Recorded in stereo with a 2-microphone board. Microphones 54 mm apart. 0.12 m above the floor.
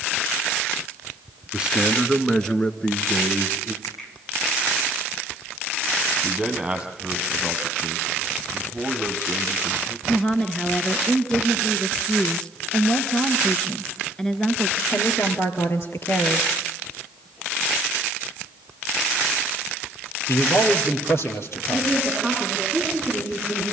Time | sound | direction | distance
1.5 | a man speaking | 20° right (ahead or behind) | 1.3 m
3.8 | a finger snap | 70° left (ahead or behind) | 5.5 m
6.2 | a man speaking | 15° right (ahead or behind) | 3.5 m
10.1 | a woman speaking | 15° left (ahead or behind) | 1.5 m
14.9 | a woman speaking | 55° left (ahead or behind) | 2.5 m
20.3 | a man speaking | 60° left (ahead or behind) | 3 m
21.7 | a woman speaking | 5° right (ahead or behind) | 8.5 m